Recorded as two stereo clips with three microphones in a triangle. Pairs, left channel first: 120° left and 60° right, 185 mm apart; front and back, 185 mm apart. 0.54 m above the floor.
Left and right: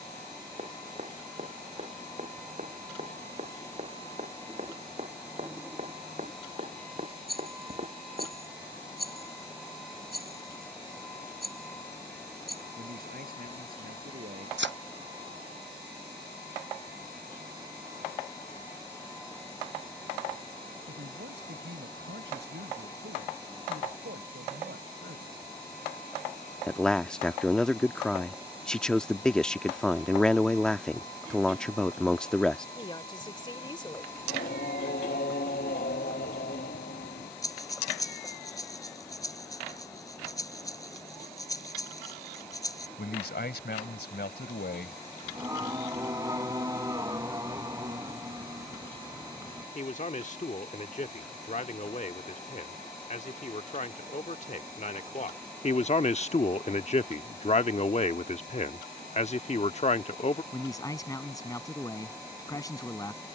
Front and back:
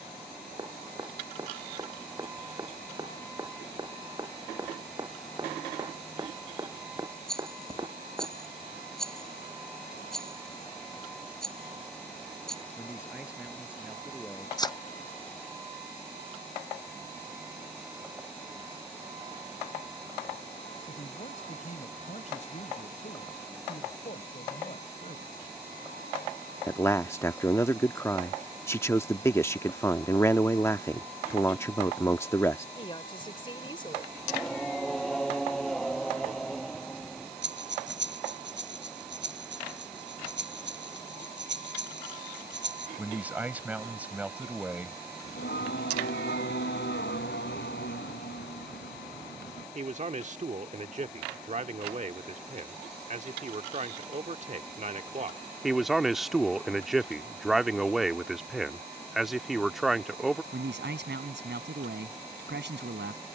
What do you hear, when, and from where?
0.6 s dripping: 110° right
7.3 s a rattle: 85° left
12.8 s a man speaking: 95° right
14.6 s a thud: 70° right
20.9 s a man speaking: 50° right
26.7 s a man speaking: 40° left
32.8 s a woman speaking: 60° left
34.2 s singing: 90° left
37.4 s breathing: 170° right
43.0 s a man speaking: 100° left
45.2 s singing: 10° left
49.8 s a man speaking: 150° left
55.6 s a man speaking: 90° left
60.5 s a man speaking: 170° right